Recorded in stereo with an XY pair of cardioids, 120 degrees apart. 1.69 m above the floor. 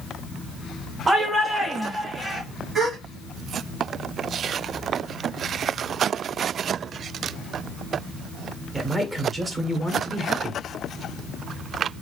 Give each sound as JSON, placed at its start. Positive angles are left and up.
{"t": 1.1, "sound": "a shout", "azimuth_deg": -20, "distance_m": 0.9}
{"t": 2.8, "sound": "a gasp", "azimuth_deg": -45, "distance_m": 1.6}
{"t": 8.7, "sound": "a man speaking", "azimuth_deg": -20, "distance_m": 1.2}